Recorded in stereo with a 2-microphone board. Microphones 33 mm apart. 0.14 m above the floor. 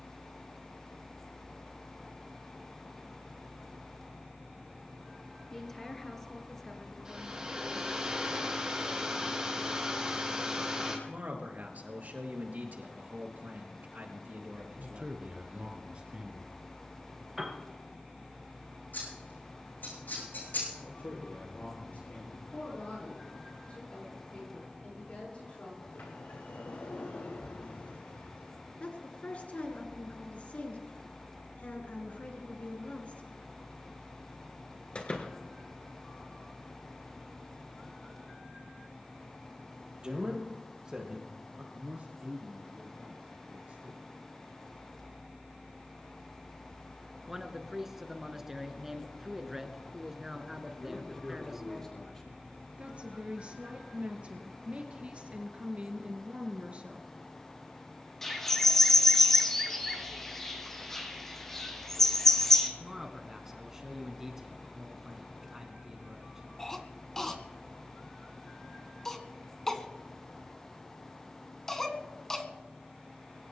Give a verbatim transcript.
The entire household discovered the things that they Tomorrow, perhaps, I will show you in detail the whole plan which Ivan Feodorovich It's true, he had moms, It's true, he had moms, Poor Ronnie took out the paper and began to crumble. That's the first time I've been called a saint, and I'm afraid it will be the last. Gentlemen, said he, I must leave you to get back to the estate. One of the priests of the monastery, named Fuidred, who is now abbot there, prepared us. That's a very slight matter. Make haste and come in and warm yourself. Tomorrow, perhaps, I will show you in detail the whole plan which Ivan Feodorovich left.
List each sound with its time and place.
5.5 s a woman speaking: 10° left (ahead or behind), 2 m
7.0 s a hair dryer: 20° right (ahead or behind), 4 m
11.1 s a man speaking: 60° right (ahead or behind), 3 m
14.8 s a man speaking: 40° right (ahead or behind), 1.7 m
17.4 s a piano: 5° right (ahead or behind), 5.5 m
18.9 s scissors: 80° left, 7 m
20.8 s a man speaking: 60° left (ahead or behind), 9.5 m
22.5 s a woman speaking: 40° left (ahead or behind), 9 m
25.8 s a sliding door: 80° left, 4.5 m
28.8 s a woman speaking: 45° left (ahead or behind), 2 m
35.0 s a door slam: 35° left (ahead or behind), 1.9 m
40.0 s a man speaking: 25° right (ahead or behind), 3.5 m
41.7 s a man speaking: 55° right (ahead or behind), 2.5 m
47.3 s a man speaking: 10° right (ahead or behind), 1.5 m
50.8 s a man speaking: 15° left (ahead or behind), 5.5 m
52.8 s a woman speaking: 40° right (ahead or behind), 2.5 m
58.2 s a bird: 10° left (ahead or behind), 1.5 m
62.8 s a man speaking: 15° right (ahead or behind), 1.4 m
66.6 s a cough: 10° left (ahead or behind), 1.6 m